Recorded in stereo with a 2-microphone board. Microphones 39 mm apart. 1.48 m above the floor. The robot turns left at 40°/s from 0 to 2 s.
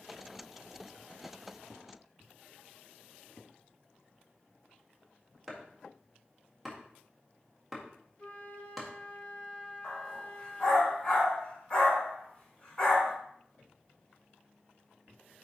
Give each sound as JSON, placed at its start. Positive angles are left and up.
{"t": 5.5, "sound": "chopping", "side_deg": -5, "distance_m": 1.8}
{"t": 8.2, "sound": "a flute", "side_deg": 35, "distance_m": 1.4}
{"t": 9.8, "sound": "a dog barking", "side_deg": 20, "distance_m": 3.5}